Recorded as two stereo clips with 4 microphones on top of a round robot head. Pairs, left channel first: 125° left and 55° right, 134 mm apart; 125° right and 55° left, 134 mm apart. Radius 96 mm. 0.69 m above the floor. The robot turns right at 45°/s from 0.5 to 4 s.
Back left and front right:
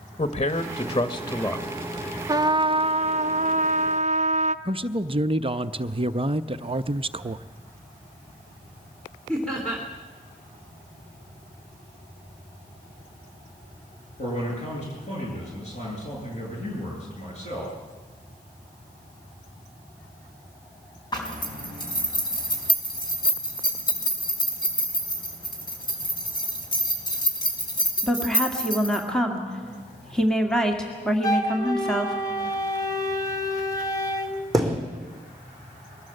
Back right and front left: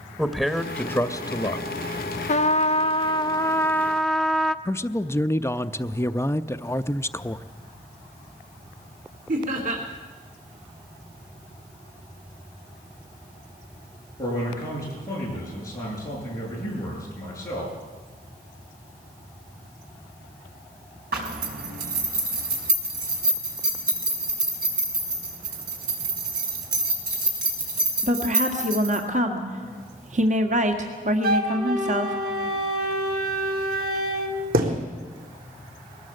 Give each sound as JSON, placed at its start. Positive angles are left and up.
{"t": 0.2, "sound": "a man speaking", "azimuth_deg": 150, "distance_m": 1.0}
{"t": 2.3, "sound": "a trumpet", "azimuth_deg": -115, "distance_m": 0.6}
{"t": 4.7, "sound": "a man speaking", "azimuth_deg": -65, "distance_m": 0.6}
{"t": 9.3, "sound": "laughter", "azimuth_deg": 40, "distance_m": 3.0}
{"t": 14.2, "sound": "a man speaking", "azimuth_deg": 165, "distance_m": 9.0}
{"t": 21.1, "sound": "a zipper", "azimuth_deg": 65, "distance_m": 4.5}
{"t": 28.0, "sound": "a woman speaking", "azimuth_deg": 40, "distance_m": 1.9}
{"t": 31.2, "sound": "a flute", "azimuth_deg": 60, "distance_m": 2.5}
{"t": 34.5, "sound": "a thud", "azimuth_deg": 35, "distance_m": 3.5}